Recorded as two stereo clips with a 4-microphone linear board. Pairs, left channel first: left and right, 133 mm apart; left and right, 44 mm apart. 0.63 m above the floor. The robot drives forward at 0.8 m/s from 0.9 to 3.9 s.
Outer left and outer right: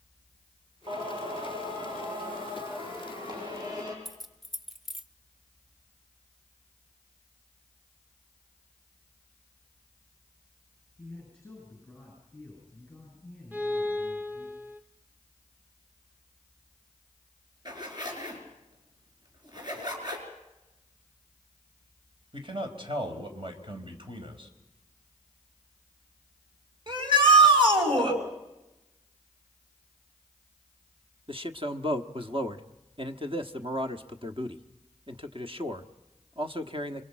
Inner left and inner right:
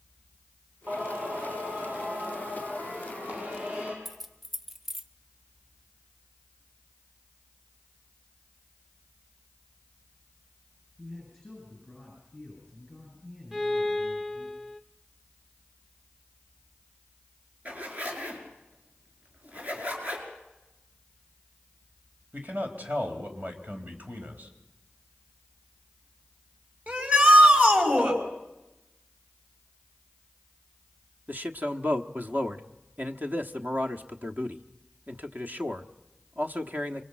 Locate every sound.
0.9 s singing: 45° right (ahead or behind), 7 m; by 4.0 s 30° right (ahead or behind), 8.5 m
4.0 s keys jangling: centre (ahead or behind), 1.0 m
11.0 s a man speaking: 5° left (ahead or behind), 9 m
13.5 s a violin: 15° right (ahead or behind), 1.9 m
17.6 s a zipper: 35° right (ahead or behind), 5.5 m
22.3 s a man speaking: 45° right (ahead or behind), 4 m
26.9 s a shout: 40° right (ahead or behind), 6 m
31.3 s a man speaking: 45° right (ahead or behind), 1.3 m